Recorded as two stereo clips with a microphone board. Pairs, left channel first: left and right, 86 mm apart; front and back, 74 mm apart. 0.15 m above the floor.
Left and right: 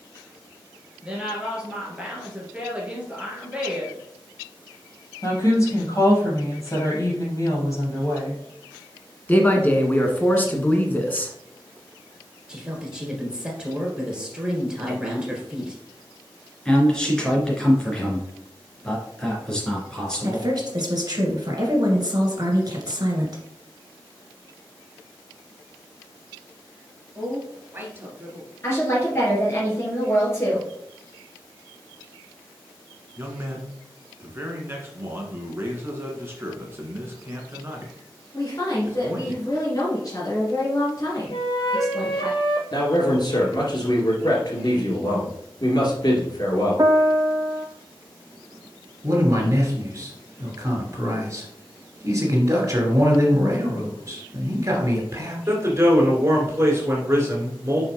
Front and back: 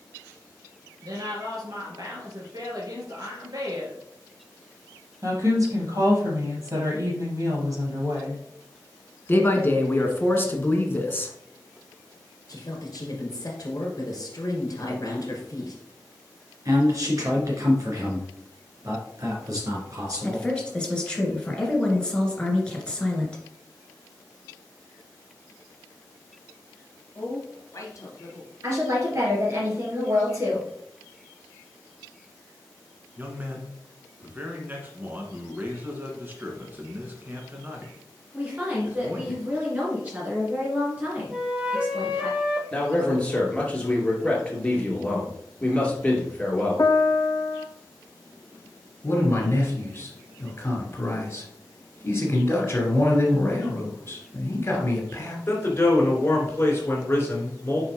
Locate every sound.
1.0 s a woman speaking: 165° right, 2.5 m
5.2 s a woman speaking: 140° left, 3.5 m
9.3 s a man speaking: 35° left, 1.4 m
12.5 s a woman speaking: 15° right, 1.8 m
16.6 s a man speaking: 170° left, 2.5 m
20.2 s a woman speaking: 75° right, 2 m
27.1 s a woman speaking: 30° right, 2.5 m
28.6 s a woman speaking: 145° left, 2.5 m
33.2 s a man speaking: 135° right, 1.8 m
38.3 s a woman speaking: 115° left, 2.5 m
41.3 s a flute: 100° left, 1.2 m
42.7 s a man speaking: 70° left, 2.5 m
46.8 s a piano: 40° right, 0.7 m
49.0 s a man speaking: 50° right, 2.5 m
55.5 s a man speaking: 45° right, 2.5 m